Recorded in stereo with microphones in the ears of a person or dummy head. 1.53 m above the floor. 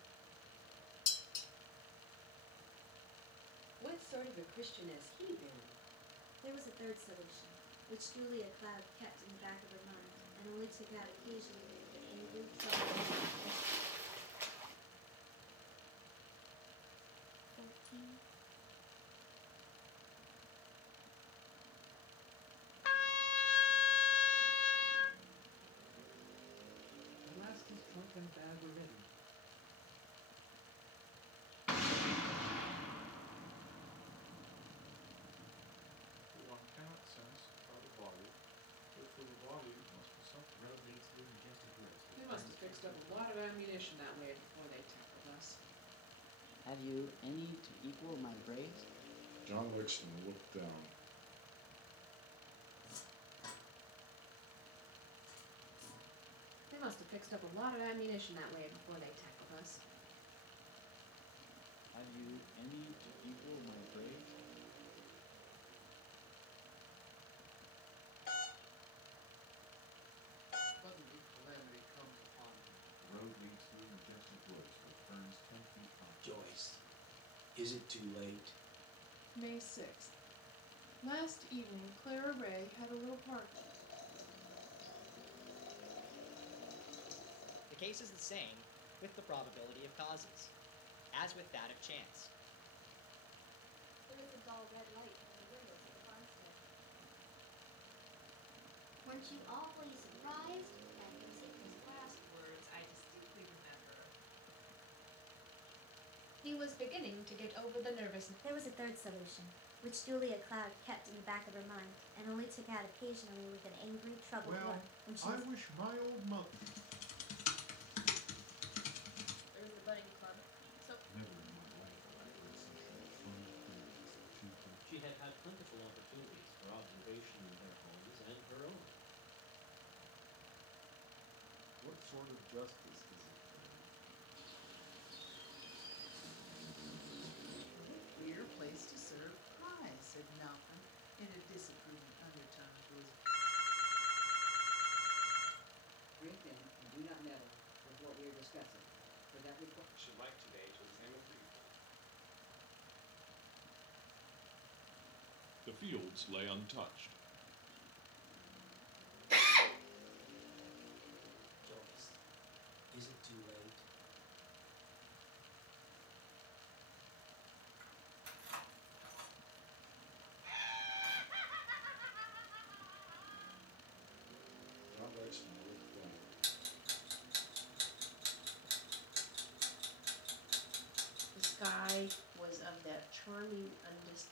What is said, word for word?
What sort of a Christian has he been? There was a third solution, which Julia Cloud kept in the back of her mind, and only took out occasionally with an angry, troubled fourteen. Alaska's trunk and bag were ready. One cannot sense by the body, but for the body must be something. Road leads through majestic woods. They must have fixed up a lot of ammunition that way before they tackled us. Have you any to equal my braves? John Wixton looked down. They must have fixed up a lot of ammunition that way before they tackled us. Have you any to equal my braves? Suddenly, calamity comes upon him. The road leads through majestic woods with ferns ten feet high. Joyce, is it too late? May sixth. Last evening, Clara Ray had a little party. The case is the same with the probability of causes, as with that of chance. There is a dull red light in the windows of the farmstead. Weren't you awfully surprised? And his last words I distinctly remember. He was beginning to get over the nervousness. There was a third solution, which Julia Cloud kept in the back of her mind, and only took out occasionally with an angry, troubled well, look. When she I was wish my old mother... There's the budding club. So never in my life have I heard such fun things. She had had plentiful opportunities for observation in their homes and her own. What sort of justice is it? Queer place to serve pie, said Malcolm in a disapproving undertone to his. Drink then, and do not meddle with what we are discussing. For that we should like today to examine for you. The fields lay untouched. Joyce, is it too late? John Wixton looked down. The sky was of that charming, undistinguished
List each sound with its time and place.
1.1 s dishes clattering: 25° left (ahead or behind), 1.2 m
3.8 s a woman speaking: 60° right (ahead or behind), 2 m
6.4 s a woman speaking: 55° right (ahead or behind), 1.7 m
12.6 s a splash: 15° right (ahead or behind), 0.6 m
17.5 s a woman speaking: 35° left (ahead or behind), 0.7 m
22.8 s a trumpet: 60° left (ahead or behind), 0.5 m
27.2 s a man speaking: 45° right (ahead or behind), 0.8 m
31.7 s an explosion: 5° right (ahead or behind), 3 m
36.3 s a man speaking: 5° right (ahead or behind), 2.5 m
40.5 s a man speaking: 65° left (ahead or behind), 1.5 m
42.2 s a woman speaking: 55° right (ahead or behind), 1.8 m
46.6 s a man speaking: 25° left (ahead or behind), 0.6 m
49.5 s a man speaking: 40° right (ahead or behind), 0.7 m
52.8 s a cupboard door: 20° left (ahead or behind), 0.8 m
56.7 s a woman speaking: 60° right (ahead or behind), 1.0 m
61.9 s a man speaking: 55° left (ahead or behind), 0.7 m
68.3 s a doorbell: 45° left (ahead or behind), 1.0 m
70.8 s a man speaking: 10° right (ahead or behind), 2.5 m
73.0 s a man speaking: 25° left (ahead or behind), 1.2 m
76.2 s a man speaking: 30° right (ahead or behind), 1.6 m
79.3 s a woman speaking: 25° left (ahead or behind), 1.2 m
83.5 s boiling: 60° left (ahead or behind), 1.3 m
87.7 s a man speaking: 45° left (ahead or behind), 0.6 m
94.1 s a woman speaking: 30° right (ahead or behind), 2.5 m
99.0 s a woman speaking: 55° right (ahead or behind), 1.7 m
101.6 s a woman speaking: 55° right (ahead or behind), 3 m
106.4 s a woman speaking: 5° right (ahead or behind), 2 m
108.4 s a woman speaking: 10° right (ahead or behind), 0.6 m
114.4 s a man speaking: 70° right (ahead or behind), 0.9 m
116.5 s typing on a keyboard: 45° left (ahead or behind), 0.7 m
119.5 s a woman speaking: 65° left (ahead or behind), 1.0 m
121.1 s a man speaking: 75° left (ahead or behind), 1.6 m
124.9 s a man speaking: 40° left (ahead or behind), 1.0 m
131.8 s a man speaking: 60° right (ahead or behind), 0.7 m
134.4 s a bird: 25° right (ahead or behind), 2.5 m
137.7 s a woman speaking: 65° left (ahead or behind), 0.9 m
143.2 s a phone ringing: 65° left (ahead or behind), 1.4 m
146.2 s a man speaking: 5° right (ahead or behind), 3 m
149.9 s a man speaking: 40° right (ahead or behind), 1.9 m
155.7 s a man speaking: 35° right (ahead or behind), 0.6 m
159.3 s a drill: 45° right (ahead or behind), 3 m
161.7 s a man speaking: 25° right (ahead or behind), 2.5 m
167.8 s keys jangling: 60° right (ahead or behind), 1.3 m
170.4 s laughter: 15° right (ahead or behind), 0.5 m
174.9 s a man speaking: 35° right (ahead or behind), 1.4 m
176.4 s ticking: 80° right, 1.3 m
181.3 s a woman speaking: 20° right (ahead or behind), 1.6 m